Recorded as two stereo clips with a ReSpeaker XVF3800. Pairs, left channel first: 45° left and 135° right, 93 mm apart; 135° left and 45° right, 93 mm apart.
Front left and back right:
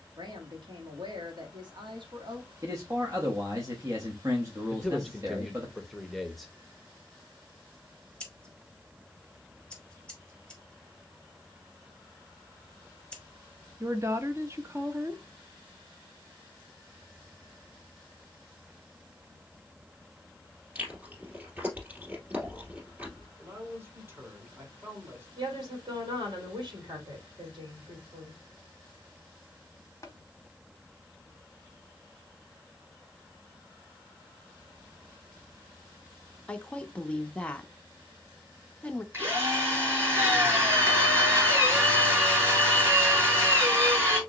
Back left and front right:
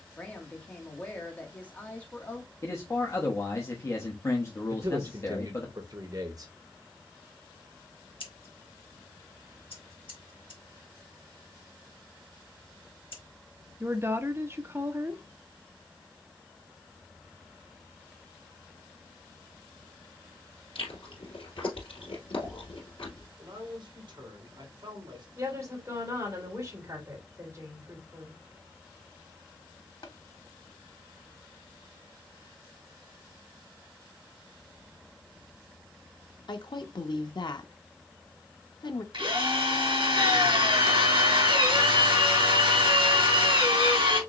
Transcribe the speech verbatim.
Graham became aware that his eyes were open. It is far otherwise if he has infringed the rules necessary for the for three days. Your daughter, did you call her? When I was returned, I found my... The others have gone on on the wishing carpet, said Jane briefly. I quite believe that. And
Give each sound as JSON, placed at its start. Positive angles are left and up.
{"t": 0.2, "sound": "a woman speaking", "azimuth_deg": -155, "distance_m": 1.9}
{"t": 2.6, "sound": "a man speaking", "azimuth_deg": 180, "distance_m": 1.0}
{"t": 4.7, "sound": "a man speaking", "azimuth_deg": -40, "distance_m": 0.8}
{"t": 8.2, "sound": "scissors", "azimuth_deg": 125, "distance_m": 1.6}
{"t": 13.8, "sound": "a woman speaking", "azimuth_deg": -95, "distance_m": 0.8}
{"t": 20.8, "sound": "chewing", "azimuth_deg": 155, "distance_m": 2.5}
{"t": 23.4, "sound": "a man speaking", "azimuth_deg": -75, "distance_m": 2.0}
{"t": 25.4, "sound": "a woman speaking", "azimuth_deg": -100, "distance_m": 2.5}
{"t": 30.0, "sound": "tapping", "azimuth_deg": 100, "distance_m": 1.2}
{"t": 36.5, "sound": "a woman speaking", "azimuth_deg": 120, "distance_m": 0.7}
{"t": 39.1, "sound": "a drill", "azimuth_deg": -70, "distance_m": 3.5}